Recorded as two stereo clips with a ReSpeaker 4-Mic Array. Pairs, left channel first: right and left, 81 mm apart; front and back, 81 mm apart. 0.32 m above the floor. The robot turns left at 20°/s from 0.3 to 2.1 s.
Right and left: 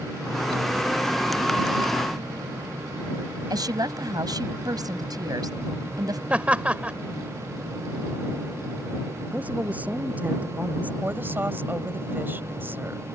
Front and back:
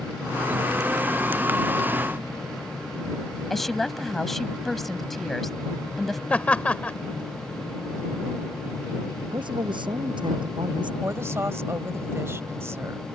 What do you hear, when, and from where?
3.5 s a woman speaking: 85° left
6.3 s laughter: 45° left
9.2 s a man speaking: 160° left
11.0 s a woman speaking: 140° left